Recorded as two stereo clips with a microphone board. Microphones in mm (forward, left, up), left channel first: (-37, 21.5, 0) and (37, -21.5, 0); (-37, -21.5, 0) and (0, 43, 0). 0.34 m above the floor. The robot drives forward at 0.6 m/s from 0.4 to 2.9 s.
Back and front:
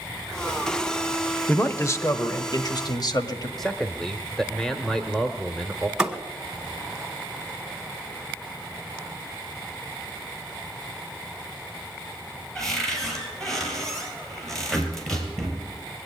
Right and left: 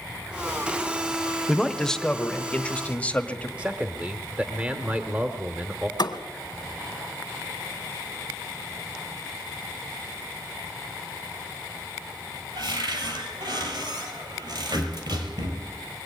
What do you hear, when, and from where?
1.5 s a man speaking: 145° left, 0.9 m; by 3.5 s 170° left, 1.4 m
3.6 s a man speaking: 70° left, 1.0 m
6.0 s a thud: 110° right, 1.3 m
12.6 s a cupboard door: 65° left, 3 m